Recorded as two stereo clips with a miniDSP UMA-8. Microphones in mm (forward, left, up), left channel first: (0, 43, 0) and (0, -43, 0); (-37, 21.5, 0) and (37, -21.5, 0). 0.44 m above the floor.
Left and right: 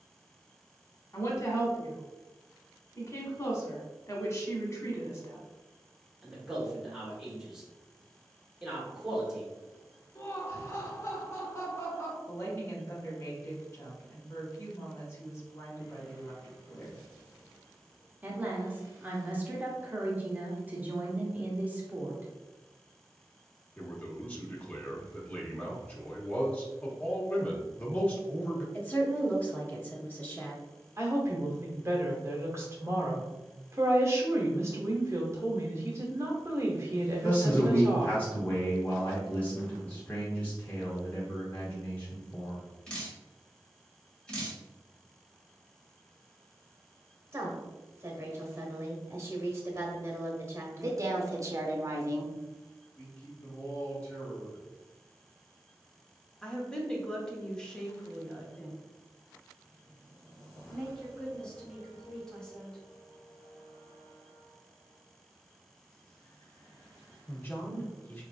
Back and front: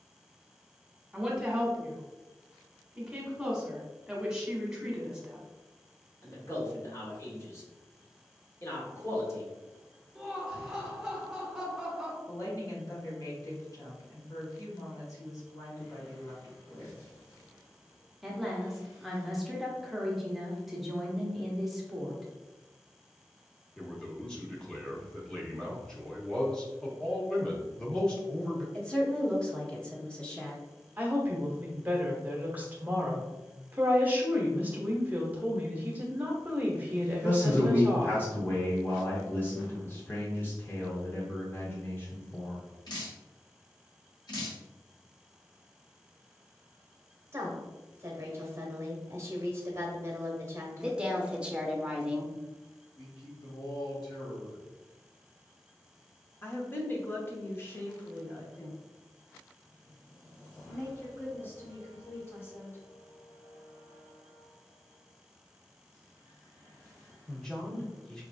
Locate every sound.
1.1 s a woman speaking: 45° left, 1.3 m
6.2 s a man speaking: 175° right, 1.5 m
10.2 s laughter: 45° left, 1.4 m
12.3 s a woman speaking: 130° left, 1.4 m
18.2 s a woman speaking: 115° right, 0.9 m
23.8 s a man speaking: 85° left, 0.9 m
28.7 s a woman speaking: 90° left, 1.1 m
31.0 s a woman speaking: 75° right, 1.1 m
37.2 s a man speaking: 120° left, 1.0 m
42.9 s dripping: 165° left, 1.7 m
47.3 s a woman speaking: 60° right, 1.2 m
50.8 s a woman speaking: 100° right, 0.9 m
53.0 s a man speaking: 160° left, 2.0 m
56.4 s a woman speaking: 155° left, 0.9 m
60.6 s a woman speaking: 155° left, 1.3 m
67.3 s a man speaking: 80° left, 0.9 m